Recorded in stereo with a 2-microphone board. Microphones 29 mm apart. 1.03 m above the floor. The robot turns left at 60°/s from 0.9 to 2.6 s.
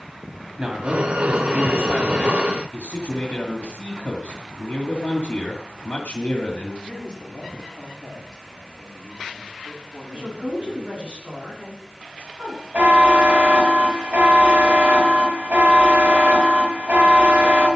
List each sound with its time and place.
0.6 s a man speaking: 160° right, 2.5 m; by 6.7 s 95° left, 2.5 m
6.8 s a man speaking: 40° left (ahead or behind), 10 m
10.1 s a woman speaking: 45° right (ahead or behind), 9.5 m
12.7 s a buzzer: 60° right (ahead or behind), 9.5 m